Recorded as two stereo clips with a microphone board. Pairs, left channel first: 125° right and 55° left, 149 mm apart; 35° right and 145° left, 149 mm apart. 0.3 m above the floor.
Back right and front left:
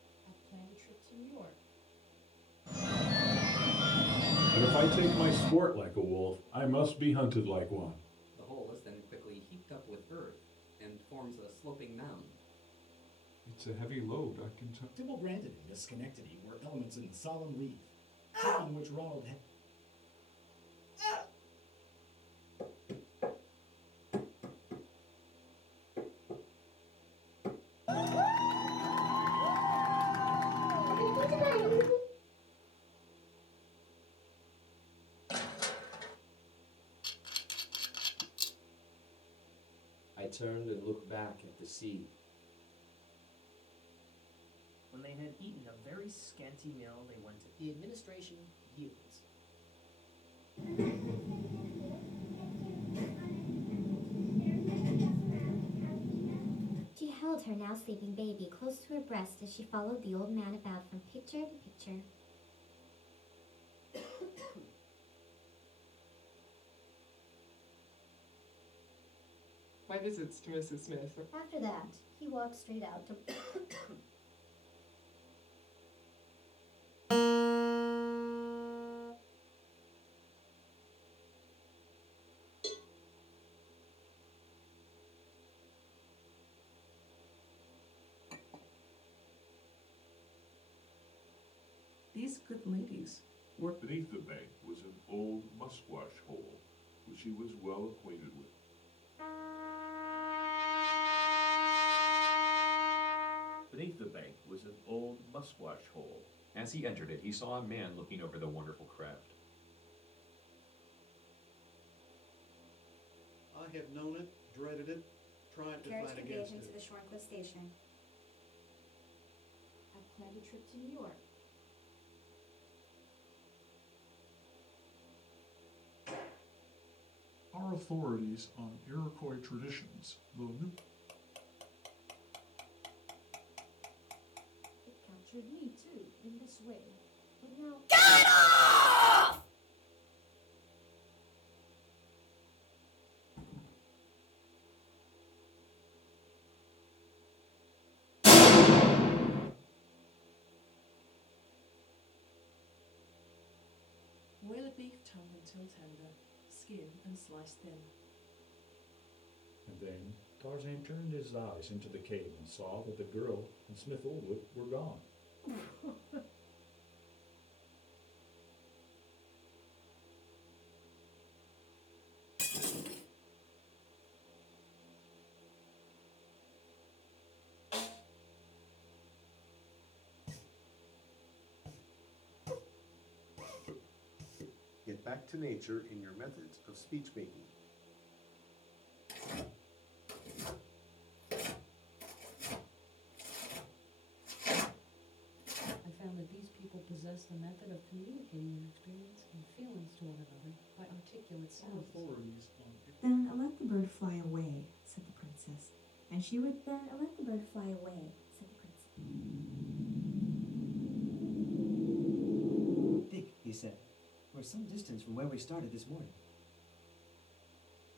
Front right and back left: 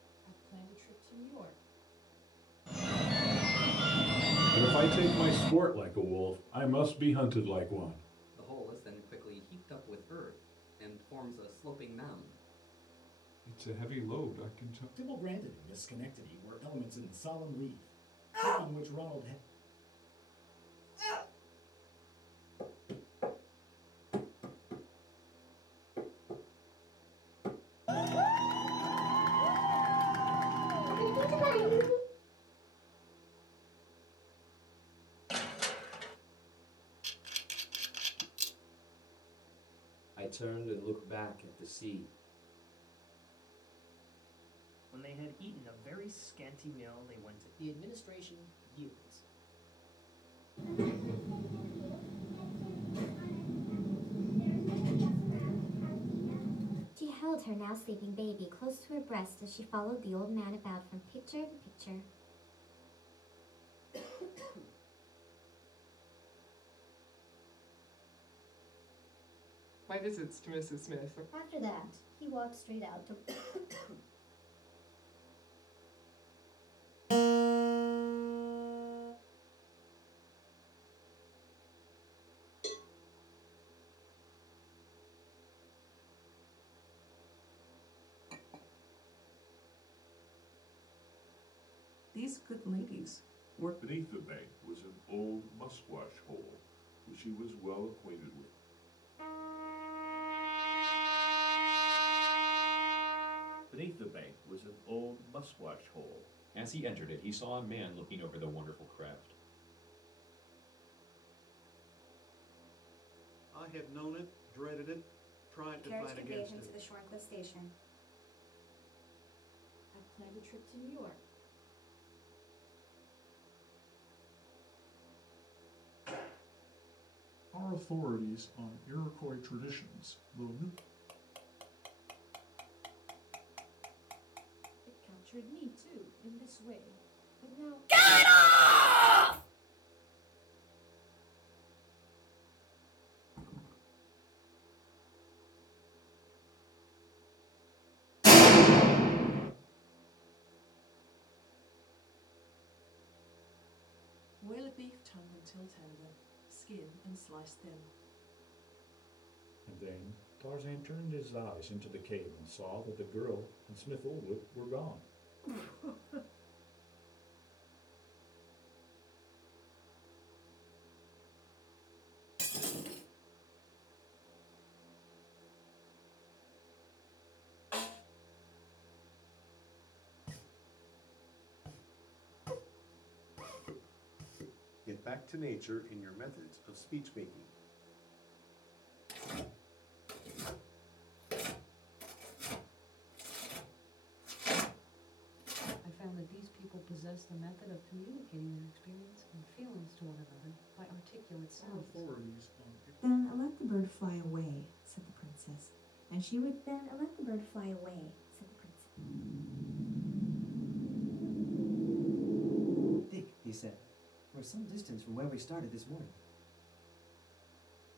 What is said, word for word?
plan a trip to New York. But if I take my sport like a wolf, I must be hunted like one. The hole is then quickly heaped up with earth and forms a sloping mound. It's a heavy load, I can tell. Tibble Brandon and Miss Schenectady were elements in the solemn wreath, ah! in which Ronald had... Ah! I turned and looked back at the sea. When they had eaten a very scanty meal, they went to... The administration yields. She held her now sleeping baby close to her breast as she followed the old man about from picture to picture. My visits to Missus Smith. After that, he walked straight out to... These good ladies were... Beneath the bank was an old musquash hole, which he was well acquainted with. Beneath the bank was an old musquash hole. As he entered it, he saw a man looking over the wonderful craft. I had known it, dreaded it, tried to fight against it. Carriage conveyed him to the Shorncliffe station. I've planned a trip to New York. Our authorities on Iroquois traditions, though new... It captured me, too, in this way. But now... GET OFF! Boil a beef tongue until tender. Skin and slice thin. And then Tarzan turned his eyes into the cave and saw that the girl and Smith Oldwood were gone. Get back to nature in your methods of speech making. I found that these people possess the method of communicating their experience and feelings to one another by articulate sounds. Then let the bird fly away, said the princess. And she would then let the bird fly away, said the princess. Dick, he said. We're some distance from where we started this morning.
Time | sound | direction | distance
0.2 | a woman speaking | 90° right | 3.5 m
2.7 | a phone ringing | 60° left | 1.0 m
4.5 | a man speaking | 80° right | 2.5 m
8.3 | a man speaking | 105° right | 3 m
13.4 | a man speaking | 80° right | 2.5 m
15.0 | a man speaking | 85° right | 3 m
18.3 | a shout | 105° right | 2.5 m
22.6 | knocking | 95° right | 2.5 m
27.9 | a clap | 85° right | 0.9 m
30.9 | singing | 110° right | 3.5 m
35.3 | crushing | 125° right | 0.9 m
37.0 | breathing | straight behind | 0.5 m
40.2 | a man speaking | 85° right | 3 m
44.9 | a man speaking | 70° left | 1.0 m
47.6 | a man speaking | 75° right | 1.9 m
50.6 | a child speaking | 95° right | 2 m
57.0 | a woman speaking | 105° right | 2.5 m
63.9 | a cough | 100° right | 2 m
69.9 | a woman speaking | 120° right | 1.6 m
71.3 | a woman speaking | 75° right | 1.3 m
73.3 | a cough | 130° left | 0.9 m
77.1 | a guitar | 40° right | 1.0 m
82.6 | a cowbell | 70° right | 1.1 m
88.3 | a clink | 100° left | 0.8 m
92.1 | a woman speaking | 100° right | 2 m
93.8 | a man speaking | 90° right | 1.7 m
99.2 | a trumpet | 80° right | 2 m
103.7 | a man speaking | 175° right | 0.9 m
106.5 | a man speaking | 160° left | 1.3 m
113.5 | a man speaking | 115° right | 1.9 m
115.8 | a woman speaking | 110° right | 3 m
119.9 | a woman speaking | 80° right | 3 m
126.1 | a gunshot | 110° right | 2.5 m
127.5 | a man speaking | 35° right | 1.7 m
130.8 | cutlery clinking | 140° right | 0.9 m
134.9 | a woman speaking | 115° right | 1.0 m
137.9 | a shout | 150° right | 1.4 m
143.4 | a thud | 130° right | 1.6 m
148.2 | a door slam | 90° right | 1.5 m
154.4 | a woman speaking | 120° right | 2.5 m
159.7 | a man speaking | 80° right | 3.5 m
165.4 | a giggle | 110° right | 3 m
172.4 | breaking glass | 85° right | 3.5 m
177.7 | a snare drum | 110° right | 1.1 m
180.3 | a pop | 40° left | 1.2 m
184.9 | a man speaking | 10° left | 1.0 m
189.1 | tearing paper | 110° right | 3 m
195.8 | a woman speaking | 45° left | 1.4 m
201.6 | a man speaking | 115° right | 3 m
203.0 | a woman speaking | 90° right | 2 m
206.7 | a woman speaking | 110° right | 1.1 m
209.0 | a whoosh | 90° right | 1.3 m
213.1 | a man speaking | 90° right | 1.8 m